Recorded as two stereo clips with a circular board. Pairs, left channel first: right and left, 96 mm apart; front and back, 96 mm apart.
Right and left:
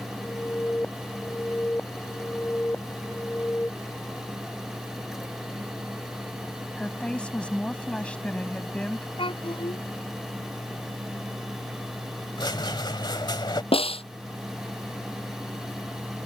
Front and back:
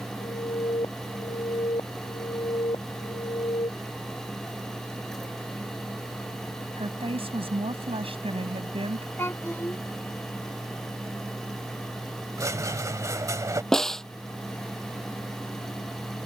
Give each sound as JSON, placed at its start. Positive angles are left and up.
{"t": 0.2, "sound": "an alarm", "azimuth_deg": -20}
{"t": 6.8, "sound": "a woman speaking", "azimuth_deg": -170}
{"t": 9.2, "sound": "a child speaking", "azimuth_deg": -65}
{"t": 12.4, "sound": "a squeak", "azimuth_deg": -125}
{"t": 13.7, "sound": "a snare drum", "azimuth_deg": -85}